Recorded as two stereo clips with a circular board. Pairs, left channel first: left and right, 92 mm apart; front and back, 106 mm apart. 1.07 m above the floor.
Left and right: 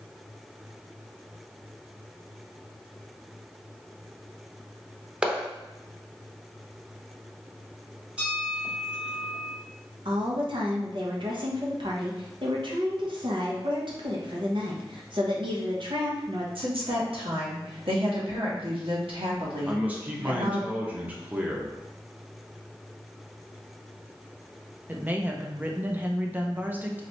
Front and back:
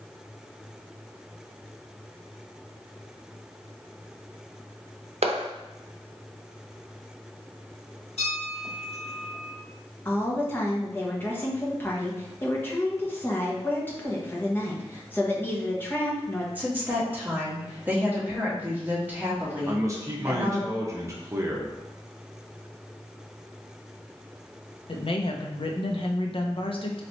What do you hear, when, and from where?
5.2 s a clap: 170° right, 0.7 m
8.2 s a bell: 10° right, 1.5 m
10.1 s a woman speaking: 70° right, 1.1 m
16.6 s a woman speaking: 105° right, 1.3 m
19.7 s a man speaking: 145° right, 0.9 m
24.9 s a woman speaking: 20° right, 0.7 m